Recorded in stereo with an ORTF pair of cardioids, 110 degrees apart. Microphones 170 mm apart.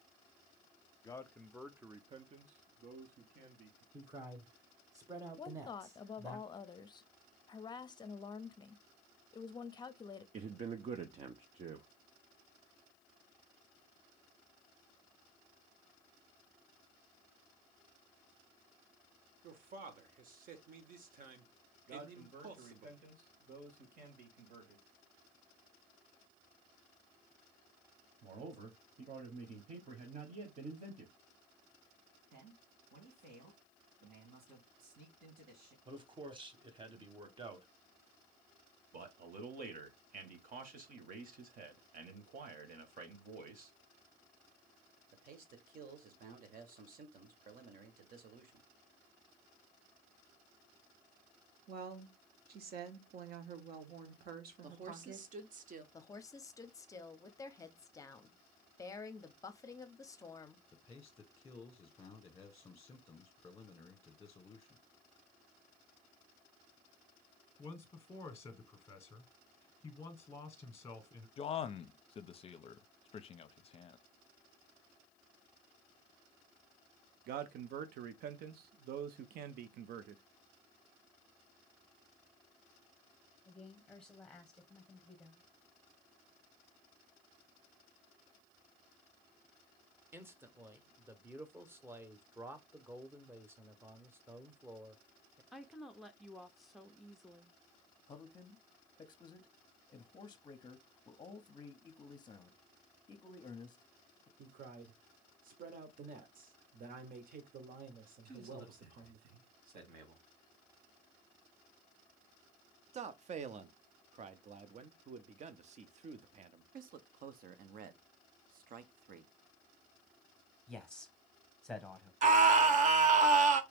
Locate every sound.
1.0 s a man speaking: 20° left, 0.8 m; by 3.8 s 75° right, 1.3 m
3.9 s a man speaking: 20° right, 1.0 m
5.4 s a woman speaking: 25° left, 0.6 m
10.3 s a man speaking: 40° right, 0.6 m
19.4 s a man speaking: 60° right, 1.2 m
21.9 s a man speaking: 65° right, 1.6 m
28.2 s a man speaking: 55° right, 1.3 m
32.3 s a man speaking: 65° right, 1.8 m
35.9 s a man speaking: 30° right, 1.1 m
38.9 s a man speaking: 55° right, 1.4 m
45.1 s a man speaking: 55° right, 1.2 m
51.7 s a woman speaking: 65° right, 1.2 m
54.6 s a woman speaking: 50° right, 0.9 m
55.9 s a woman speaking: 20° left, 0.7 m
60.7 s a man speaking: 20° left, 1.0 m
67.6 s a man speaking: 15° left, 1.0 m
71.4 s a man speaking: 35° left, 0.6 m
77.3 s a man speaking: 70° right, 0.6 m
83.5 s a woman speaking: 5° left, 1.0 m
90.1 s a man speaking: 15° right, 0.9 m
95.5 s a woman speaking: straight ahead, 0.5 m
98.1 s a man speaking: 25° left, 0.7 m
104.4 s a man speaking: 60° right, 1.2 m
108.2 s a man speaking: 65° right, 1.7 m
112.9 s a man speaking: 45° right, 0.6 m
116.7 s a man speaking: 55° right, 0.7 m
120.7 s a man speaking: 5° left, 1.1 m
122.2 s a scream: 50° right, 1.1 m